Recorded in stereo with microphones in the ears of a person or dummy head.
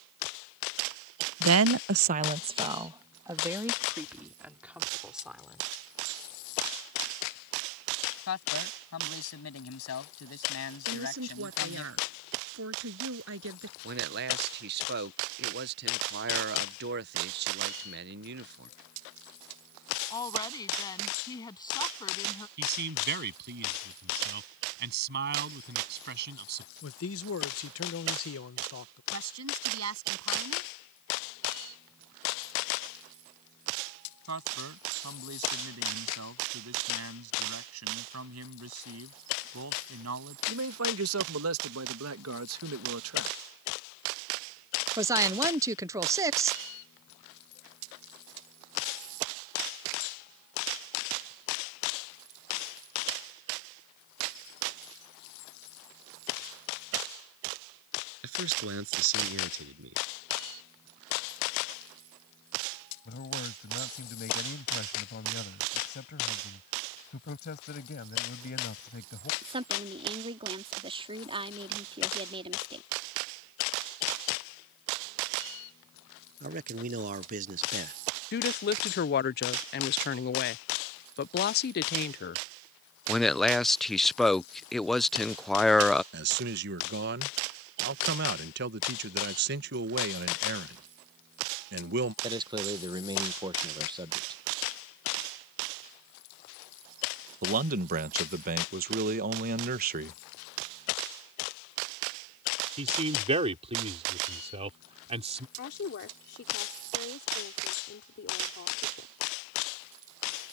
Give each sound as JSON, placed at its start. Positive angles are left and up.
{"t": 1.4, "sound": "a woman speaking", "side_deg": -80}
{"t": 8.3, "sound": "a man speaking", "side_deg": 85}
{"t": 10.8, "sound": "a woman speaking", "side_deg": -75}
{"t": 13.8, "sound": "a man speaking", "side_deg": -55}
{"t": 20.1, "sound": "a woman speaking", "side_deg": 20}
{"t": 22.6, "sound": "a man speaking", "side_deg": -60}
{"t": 26.8, "sound": "a man speaking", "side_deg": 70}
{"t": 29.1, "sound": "a woman speaking", "side_deg": -80}
{"t": 34.3, "sound": "a man speaking", "side_deg": -80}
{"t": 40.5, "sound": "a man speaking", "side_deg": -80}
{"t": 45.0, "sound": "a woman speaking", "side_deg": -15}
{"t": 58.2, "sound": "a man speaking", "side_deg": -75}
{"t": 63.0, "sound": "a man speaking", "side_deg": 50}
{"t": 69.4, "sound": "a woman speaking", "side_deg": -30}
{"t": 76.4, "sound": "a man speaking", "side_deg": -40}
{"t": 78.3, "sound": "a woman speaking", "side_deg": 45}
{"t": 83.1, "sound": "a man speaking", "side_deg": 0}
{"t": 86.1, "sound": "a man speaking", "side_deg": -55}
{"t": 92.2, "sound": "a man speaking", "side_deg": -25}
{"t": 97.4, "sound": "a man speaking", "side_deg": -45}
{"t": 102.8, "sound": "a man speaking", "side_deg": -35}
{"t": 105.6, "sound": "a woman speaking", "side_deg": 60}